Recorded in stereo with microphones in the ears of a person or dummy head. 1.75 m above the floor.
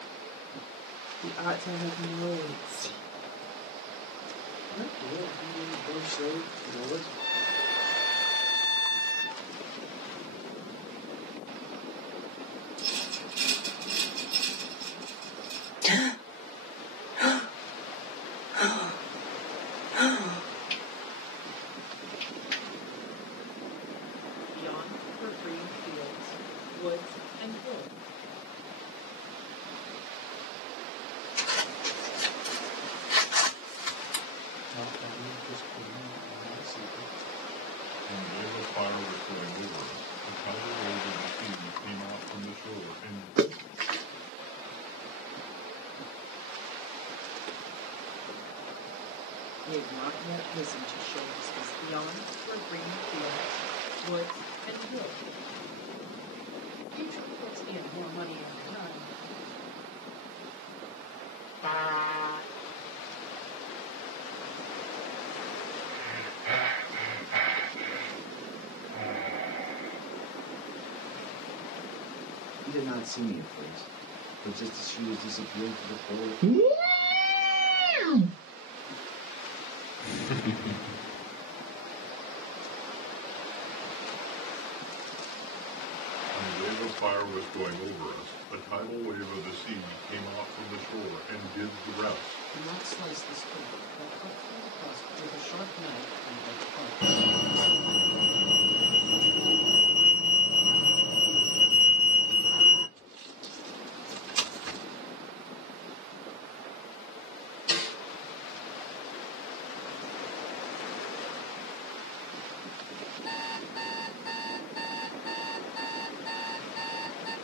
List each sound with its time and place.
1.2 s a woman speaking: 45° left (ahead or behind), 2.5 m; by 2.5 s 70° left (ahead or behind), 2 m
2.6 s whispering: 10° right (ahead or behind), 1.0 m
4.7 s a man speaking: 45° left (ahead or behind), 3 m
7.2 s a violin: 65° left (ahead or behind), 1.0 m
12.8 s a rattle: 65° right (ahead or behind), 1.5 m
15.8 s a gasp: 35° left (ahead or behind), 1.7 m
20.7 s cutlery clinking: 30° left (ahead or behind), 2.5 m
24.5 s a woman speaking: 70° left (ahead or behind), 1.8 m
31.4 s a zipper: 40° left (ahead or behind), 3 m
34.7 s a man speaking: 40° left (ahead or behind), 2.5 m
38.1 s a man speaking: 50° left (ahead or behind), 3 m
43.4 s a splash: 45° right (ahead or behind), 0.6 m
49.7 s a woman speaking: 55° right (ahead or behind), 0.9 m
51.8 s a woman speaking: 55° left (ahead or behind), 0.9 m
57.0 s a woman speaking: 25° left (ahead or behind), 1.6 m
61.6 s a trumpet: 35° left (ahead or behind), 0.9 m
65.9 s breathing: 85° right, 1.6 m
72.7 s a man speaking: 50° left (ahead or behind), 2 m
76.4 s a scream: 90° right, 1.0 m
80.0 s laughter: 60° left (ahead or behind), 0.7 m
86.3 s a man speaking: 75° right (ahead or behind), 1.4 m
92.5 s a man speaking: 25° left (ahead or behind), 1.8 m
97.0 s a fire alarm: 65° left (ahead or behind), 2.5 m
103.0 s sawing: 80° right, 1.3 m
107.7 s a snare drum: 50° left (ahead or behind), 1.7 m
113.2 s an alarm clock: 60° left (ahead or behind), 2 m